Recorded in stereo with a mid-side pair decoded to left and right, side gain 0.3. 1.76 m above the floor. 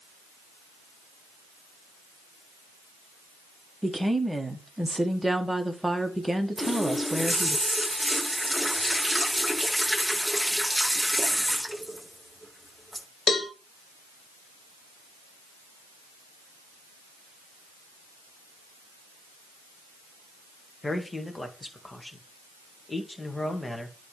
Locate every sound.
3.8 s a woman speaking: 5° right, 1.8 m
6.6 s a running tap: 5° right, 3.5 m
13.3 s a cowbell: 70° left, 1.7 m
20.8 s a man speaking: 35° left, 1.9 m